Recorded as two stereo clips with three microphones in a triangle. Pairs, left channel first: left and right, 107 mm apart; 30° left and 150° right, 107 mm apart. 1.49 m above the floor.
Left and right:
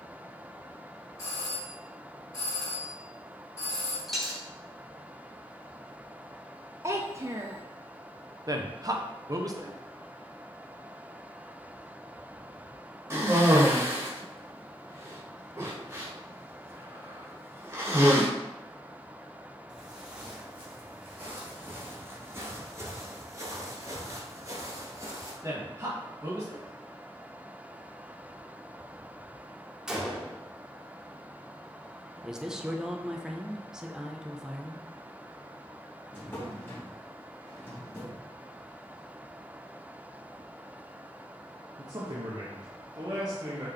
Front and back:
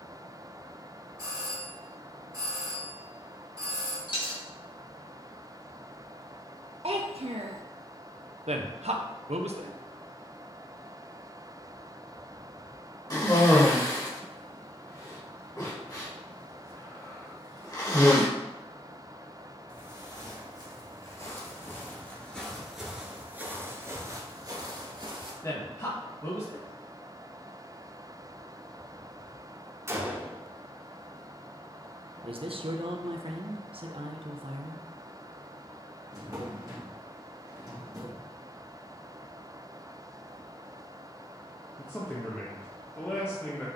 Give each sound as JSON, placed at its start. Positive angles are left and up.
{"t": 1.2, "sound": "a doorbell", "azimuth_deg": 150, "distance_m": 2.0}
{"t": 4.1, "sound": "a dropped coin", "azimuth_deg": 0, "distance_m": 2.5}
{"t": 6.8, "sound": "a child speaking", "azimuth_deg": -155, "distance_m": 0.5}
{"t": 8.5, "sound": "a man speaking", "azimuth_deg": -145, "distance_m": 0.9}
{"t": 13.1, "sound": "a cough", "azimuth_deg": -25, "distance_m": 2.0}
{"t": 19.7, "sound": "footsteps", "azimuth_deg": -10, "distance_m": 3.0}
{"t": 25.4, "sound": "a man speaking", "azimuth_deg": -25, "distance_m": 2.5}
{"t": 29.9, "sound": "a gunshot", "azimuth_deg": -165, "distance_m": 1.1}
{"t": 32.2, "sound": "a man speaking", "azimuth_deg": -175, "distance_m": 0.7}
{"t": 36.1, "sound": "a drawer", "azimuth_deg": 155, "distance_m": 1.7}
{"t": 41.8, "sound": "a man speaking", "azimuth_deg": -40, "distance_m": 1.2}